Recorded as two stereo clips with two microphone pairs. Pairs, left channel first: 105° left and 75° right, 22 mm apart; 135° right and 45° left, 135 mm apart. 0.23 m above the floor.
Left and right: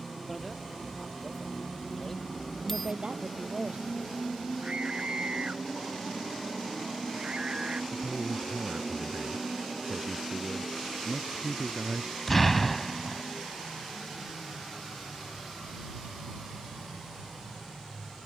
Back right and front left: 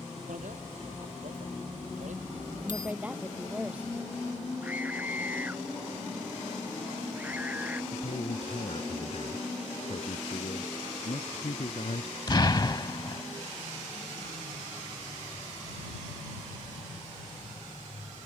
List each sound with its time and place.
0.3 s a bicycle bell: 25° left
2.6 s a woman speaking: 35° right
4.6 s a scream: 35° right
7.9 s a man speaking: 110° right
12.3 s an explosion: 175° right